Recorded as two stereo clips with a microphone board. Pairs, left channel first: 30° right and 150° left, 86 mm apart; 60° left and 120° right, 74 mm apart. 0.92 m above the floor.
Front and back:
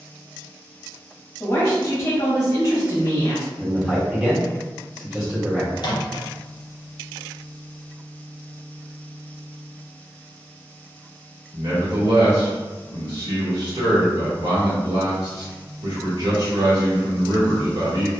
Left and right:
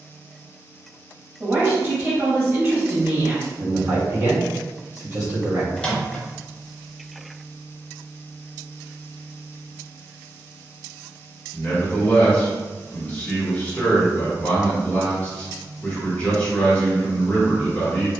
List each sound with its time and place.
1.4 s a woman speaking: 80° right, 1.3 m
3.6 s a man speaking: 140° right, 1.3 m
5.8 s a microwave: 15° right, 0.7 m
11.5 s a man speaking: 130° left, 1.6 m